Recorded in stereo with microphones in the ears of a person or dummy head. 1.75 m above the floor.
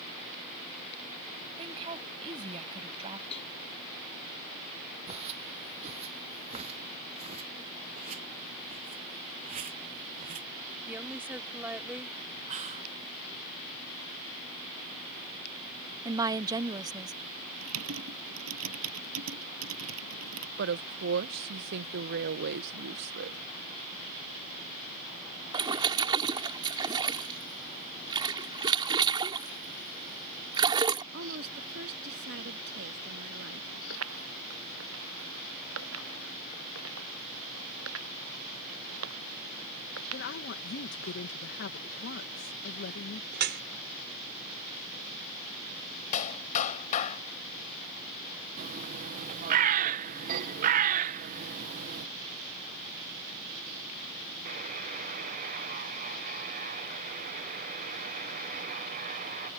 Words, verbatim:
Think how easy I could have dropped. He only said politely, in my ingenuousness. But of course, you think the railway's useless. Almost the first decided taste in my life. Then I want you to get into the habit at once of letting me.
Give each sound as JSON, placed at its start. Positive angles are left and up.
{"t": 1.6, "sound": "a woman speaking", "side_deg": -30}
{"t": 3.3, "sound": "a cowbell", "side_deg": 35}
{"t": 5.1, "sound": "footsteps", "side_deg": -35}
{"t": 10.9, "sound": "a woman speaking", "side_deg": -10}
{"t": 12.5, "sound": "whispering", "side_deg": -40}
{"t": 16.1, "sound": "a woman speaking", "side_deg": -15}
{"t": 17.6, "sound": "typing on a keyboard", "side_deg": -85}
{"t": 20.6, "sound": "a woman speaking", "side_deg": -60}
{"t": 25.5, "sound": "a splash", "side_deg": -25}
{"t": 31.1, "sound": "a woman speaking", "side_deg": -65}
{"t": 33.9, "sound": "footsteps", "side_deg": -80}
{"t": 40.1, "sound": "a woman speaking", "side_deg": 65}
{"t": 43.3, "sound": "dripping", "side_deg": -60}
{"t": 46.1, "sound": "a clap", "side_deg": 45}
{"t": 48.6, "sound": "a bird", "side_deg": -45}
{"t": 54.5, "sound": "a buzzer", "side_deg": -45}